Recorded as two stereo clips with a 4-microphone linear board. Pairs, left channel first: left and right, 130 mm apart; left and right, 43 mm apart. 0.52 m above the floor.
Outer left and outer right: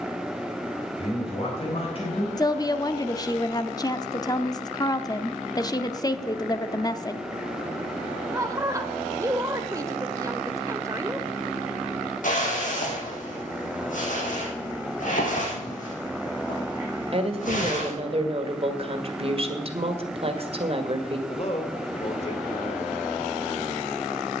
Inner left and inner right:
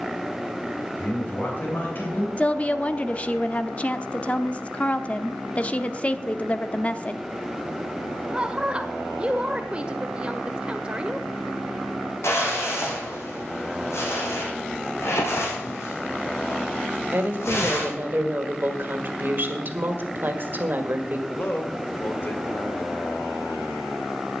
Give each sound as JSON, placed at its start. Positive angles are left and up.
{"t": 0.9, "sound": "a man speaking", "side_deg": 50, "distance_m": 3.5}
{"t": 2.4, "sound": "a woman speaking", "side_deg": 30, "distance_m": 0.7}
{"t": 8.3, "sound": "a woman speaking", "side_deg": -25, "distance_m": 1.5}
{"t": 12.2, "sound": "a whoosh", "side_deg": 80, "distance_m": 4.5}
{"t": 17.1, "sound": "a woman speaking", "side_deg": -50, "distance_m": 1.8}
{"t": 21.3, "sound": "a man speaking", "side_deg": 50, "distance_m": 2.5}